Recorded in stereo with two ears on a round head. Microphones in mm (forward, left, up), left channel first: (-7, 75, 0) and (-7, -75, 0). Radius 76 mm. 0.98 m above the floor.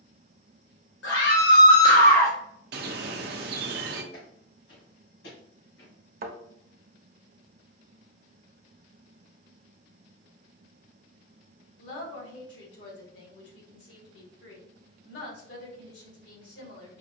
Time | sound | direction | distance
1.0 | a scream | 75° left (ahead or behind) | 1.7 m
2.7 | a bird | 65° right (ahead or behind) | 0.6 m
4.1 | footsteps | 65° left (ahead or behind) | 2.5 m
6.2 | a thud | 60° right (ahead or behind) | 0.9 m
11.8 | a woman speaking | 75° left (ahead or behind) | 2 m